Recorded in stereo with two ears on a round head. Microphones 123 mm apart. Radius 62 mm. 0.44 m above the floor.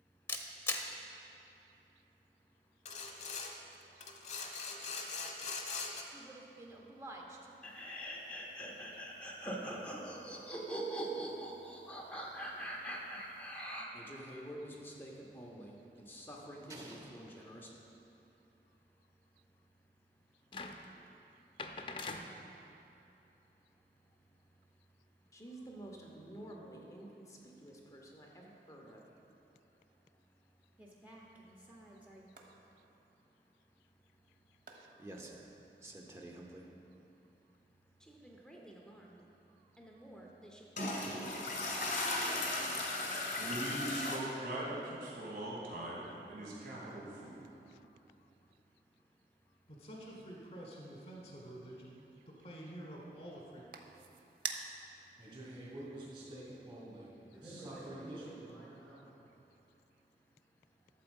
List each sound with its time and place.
0.3 s a camera shutter: 15° left (ahead or behind), 0.7 m
2.9 s sawing: 50° left (ahead or behind), 1.0 m
6.1 s a woman speaking: 20° right (ahead or behind), 1.0 m
7.6 s laughter: 10° left (ahead or behind), 1.2 m
13.9 s a man speaking: 15° left (ahead or behind), 1.1 m
16.7 s an explosion: 20° right (ahead or behind), 1.0 m
20.5 s a cupboard door: 35° left (ahead or behind), 0.5 m
25.3 s a woman speaking: 25° left (ahead or behind), 1.0 m
30.8 s a woman speaking: 10° right (ahead or behind), 0.9 m
32.4 s chopping: 65° right (ahead or behind), 1.2 m
35.0 s a man speaking: 20° right (ahead or behind), 0.8 m
38.0 s a woman speaking: 5° left (ahead or behind), 0.8 m
40.8 s a toilet flushing: 60° left (ahead or behind), 1.8 m
43.4 s a man speaking: 70° right (ahead or behind), 3 m
49.7 s a man speaking: 45° left (ahead or behind), 1.3 m
53.7 s a crack: 80° right, 0.7 m
55.2 s a man speaking: 30° right (ahead or behind), 2.5 m
57.3 s a man speaking: 5° left (ahead or behind), 2.5 m